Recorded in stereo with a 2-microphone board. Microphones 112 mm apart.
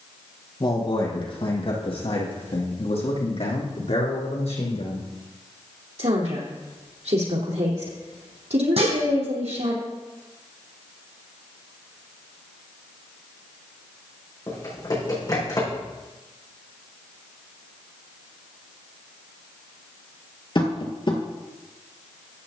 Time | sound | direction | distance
0.6 | a man speaking | 45° left (ahead or behind) | 3 m
6.0 | a woman speaking | 75° right (ahead or behind) | 3.5 m
8.8 | dishes clattering | 65° right (ahead or behind) | 3.5 m
14.5 | typing on a keyboard | 35° left (ahead or behind) | 5 m
20.6 | tapping | 45° left (ahead or behind) | 1.7 m